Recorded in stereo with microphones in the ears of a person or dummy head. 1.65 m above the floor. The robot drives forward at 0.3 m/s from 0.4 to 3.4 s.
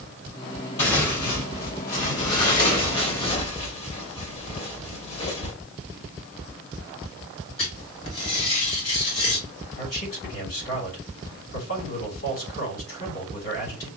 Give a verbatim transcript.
Her cheeks became scarlet. Her funny little false curls trembled with her agitation.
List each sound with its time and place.
0.8 s tearing paper: 40° left (ahead or behind), 2 m; by 5.5 s 30° left (ahead or behind), 2.5 m
7.6 s writing: 35° left (ahead or behind), 2.0 m
9.8 s a man speaking: 50° left (ahead or behind), 3.5 m